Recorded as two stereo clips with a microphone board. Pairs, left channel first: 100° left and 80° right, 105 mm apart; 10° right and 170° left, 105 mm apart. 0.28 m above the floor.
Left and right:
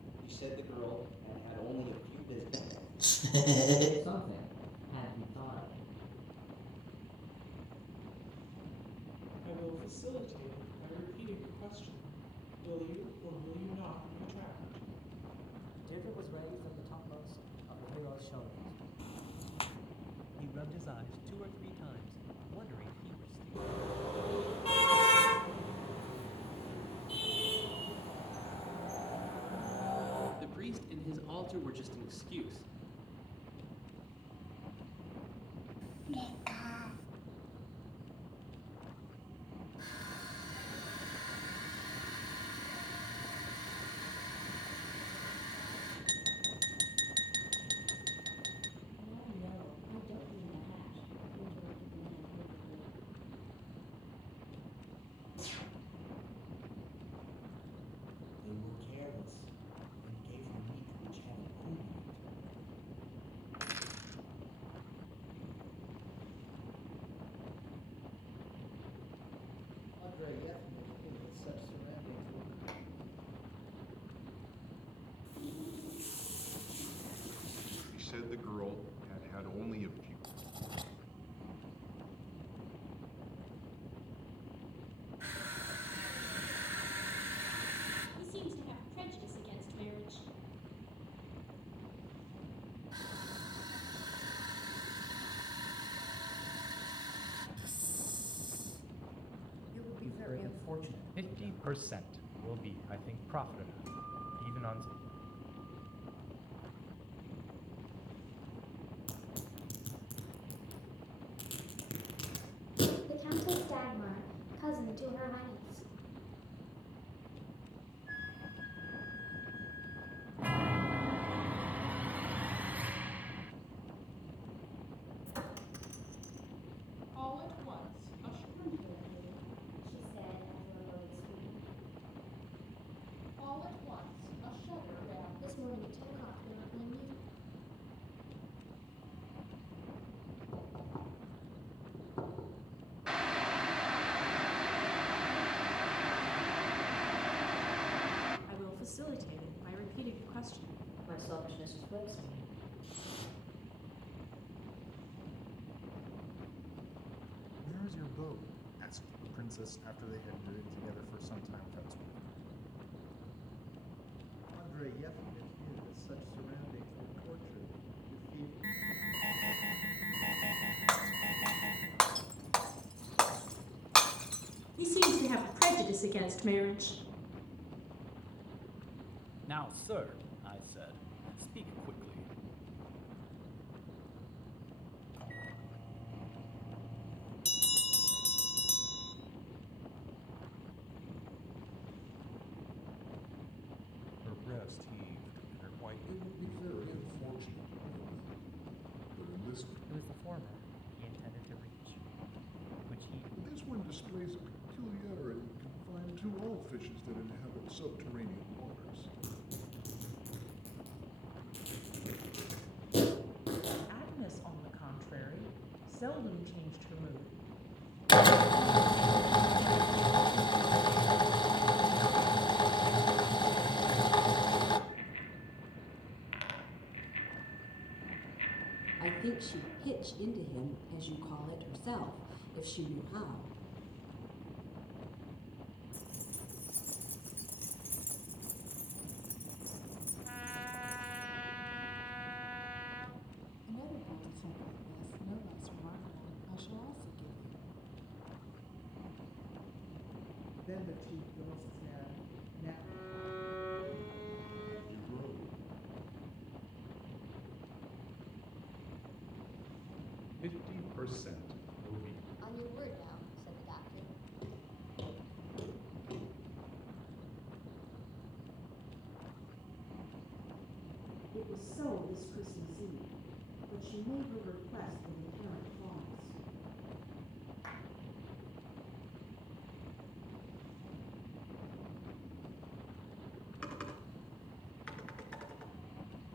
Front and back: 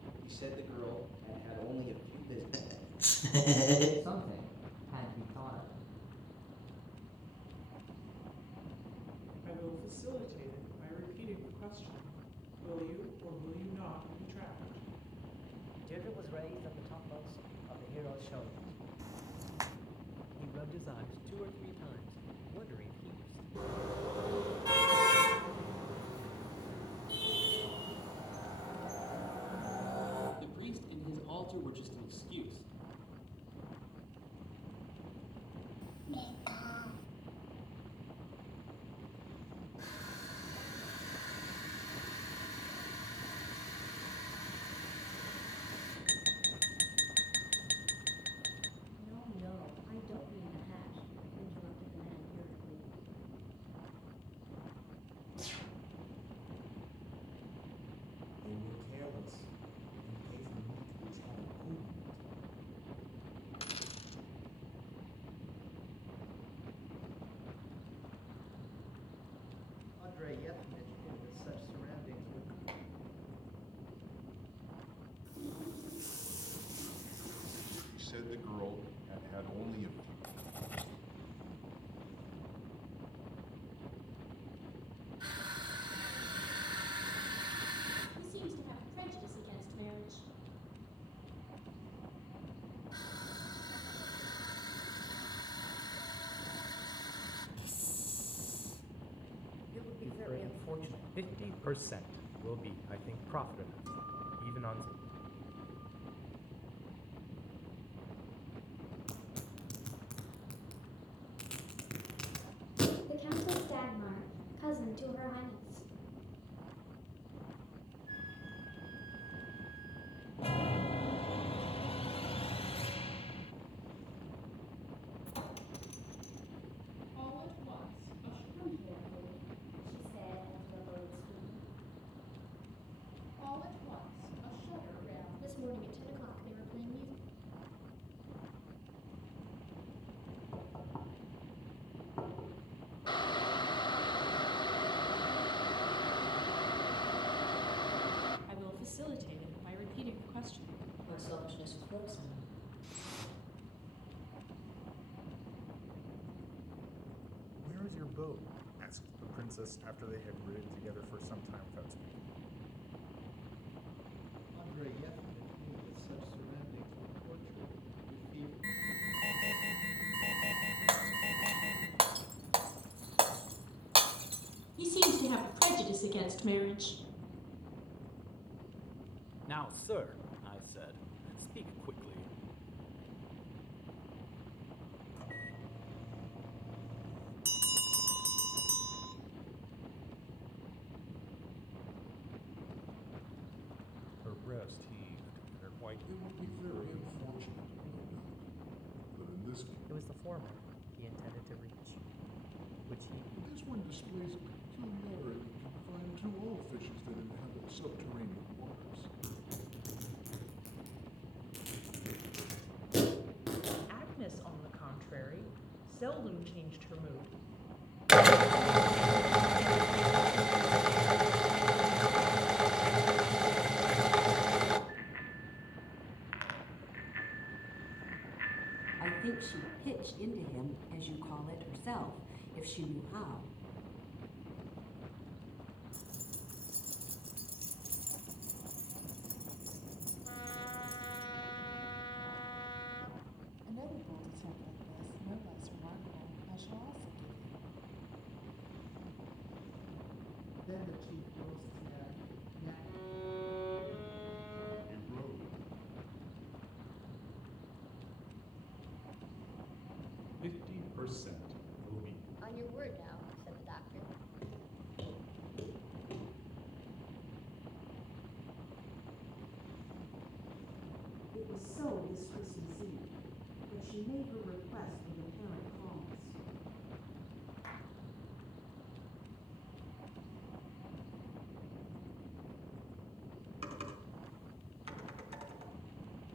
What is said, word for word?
You said the girl had only a few visitors. Something had to be thought of. I will facilitate it by repeating the question. Will you or will you not be trapped? Deirdre was raised at the topmost of the hero's shoulders. He rubbed his eyes two or three times, wondering if he was sleeping. The priest and his altar were just an excuse. Said the girl had had only a few. He seems to have prejudice against marriage. It would be very unfortunate. fifty percent will be, I think, profitable, even on. Cousin to Her Highness. All at once, a shroom here, she said after a loaded scream. All at once, a shudder ran. This morning at ten o'clock, they were playing music. Facilitated by repeating the question. My selfishness was broke somewhere. Where is your bow? Asked the princess after they had ridden together for some time without speaking. Andrei Yefimych knew that such surroundings were torture with fear. He seems to have prejudice against marriage. Now, sir, I said, speak quickly. Her breast heaved, and her white... It would be very unfortunate, but in this case... It was the former he intended to reach, which he... This one displays a peculiarity confined to all fishes that inhabit subterranean waters. Agnes, on the contrary, seldom changed her mood. I think she'd pitch into him, as you call it, herself, if she knew how. Then the chief ghost's head napped. He rode. Fifty percent will be. On your word now, said the doctor. It was so this Christmas Eve that she made her request for the Tarrant Falls.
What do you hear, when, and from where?
0.2 s a man speaking: 130° left, 6.5 m
2.5 s laughter: 60° left, 5 m
4.0 s a man speaking: 110° left, 3.5 m
9.4 s a woman speaking: 100° left, 7 m
15.9 s a man speaking: 70° left, 2.5 m
19.0 s ticking: 115° left, 0.5 m
20.4 s a man speaking: 40° left, 1.2 m
23.6 s a car horn: 120° left, 6 m
30.4 s a man speaking: 10° left, 3 m
35.8 s a child speaking: 15° left, 1.5 m
39.8 s crushing: 50° left, 5.5 m
46.1 s tapping: 120° right, 0.7 m
49.0 s a woman speaking: 90° left, 6.5 m
55.4 s a gunshot: 80° left, 9.5 m
58.4 s a man speaking: 115° left, 5 m
63.5 s a dropped coin: 15° right, 0.7 m
70.0 s a man speaking: 70° left, 5 m
72.7 s dishes clattering: 150° left, 1.9 m
75.2 s a running tap: 120° left, 6 m
77.9 s a man speaking: 155° right, 2 m
80.2 s writing: 80° right, 1.9 m
85.2 s crushing: 145° right, 3 m
88.2 s a woman speaking: 120° left, 6.5 m
92.9 s crushing: 45° right, 1.5 m
97.6 s a hiss: 35° right, 1.9 m
99.7 s a man speaking: 50° left, 1.7 m
101.2 s a man speaking: 35° right, 1.1 m
103.9 s a guitar: 140° right, 4.5 m
109.1 s tearing paper: 70° left, 3 m
113.1 s a woman speaking: 45° left, 7.5 m
118.1 s a flute: 40° left, 10 m
120.4 s a chime: 5° right, 0.7 m
125.3 s a clink: 15° right, 1.6 m
127.2 s a woman speaking: 10° left, 7 m
128.5 s a woman speaking: 100° left, 8.5 m
133.4 s a woman speaking: 55° left, 5.5 m
135.4 s a woman speaking: 145° left, 9.5 m
140.5 s knocking: 55° left, 2.5 m
143.1 s boiling: straight ahead, 1.0 m
148.5 s a woman speaking: 160° left, 3 m
151.1 s a woman speaking: 25° left, 10 m
152.8 s dripping: 80° left, 3 m
157.6 s a man speaking: 120° left, 1.2 m
164.5 s a man speaking: 160° left, 3.5 m
168.6 s an alarm: 135° right, 2.5 m
170.9 s breaking glass: straight behind, 1.1 m
174.8 s a woman speaking: 35° left, 5 m
179.5 s a man speaking: 50° right, 1.0 m
185.2 s a microwave: 40° left, 1.0 m
187.4 s a bell: 105° left, 0.9 m
194.2 s a man speaking: 50° left, 1.3 m
196.1 s a man speaking: 140° left, 3.5 m
199.9 s a man speaking: 140° right, 1.0 m
203.3 s a man speaking: 165° right, 3 m
209.2 s tearing paper: 80° left, 7 m
213.9 s a woman speaking: 65° left, 1.7 m
218.1 s a drill: 90° left, 1.2 m
224.9 s a bicycle bell: 105° left, 3 m
229.0 s a woman speaking: 60° left, 3 m
235.9 s keys jangling: 170° left, 1.4 m
240.2 s a trumpet: 5° right, 1.7 m
243.7 s a woman speaking: 130° left, 1.9 m
250.7 s a woman speaking: 35° left, 3.5 m
252.8 s a violin: 40° left, 7 m
254.9 s a man speaking: 70° left, 2.5 m
260.4 s a man speaking: straight behind, 4.5 m
262.4 s a woman speaking: 65° left, 2.5 m
264.4 s footsteps: 60° left, 4.5 m
271.3 s a woman speaking: 55° left, 3.5 m
277.6 s a clap: 50° left, 8 m
283.6 s typing on a keyboard: straight behind, 3.5 m